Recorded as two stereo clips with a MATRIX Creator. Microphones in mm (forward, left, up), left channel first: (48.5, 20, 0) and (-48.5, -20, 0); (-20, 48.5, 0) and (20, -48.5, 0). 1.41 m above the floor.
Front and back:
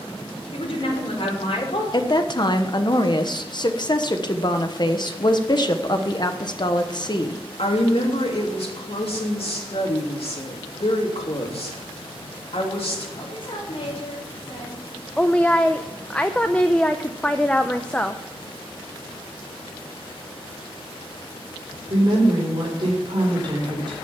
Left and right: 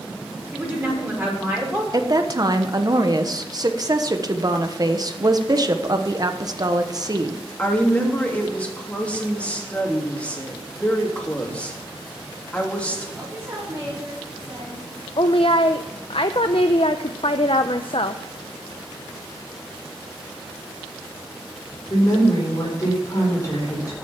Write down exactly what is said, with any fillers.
At that time, Honorius, successor to Boniface, was bishop of the Apostolic See. I remember it was close in study, he said. Very close. I was... Only I... I thought maybe I could fight it out myself. Remembering what Dick Parmenter had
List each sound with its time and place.
0.5 s a woman speaking: straight ahead, 5.5 m
1.9 s a woman speaking: 20° right, 1.2 m
7.6 s a woman speaking: 35° left, 3 m
13.2 s a woman speaking: 5° right, 3.5 m
15.2 s a woman speaking: 100° left, 0.6 m
21.9 s a woman speaking: 165° left, 4 m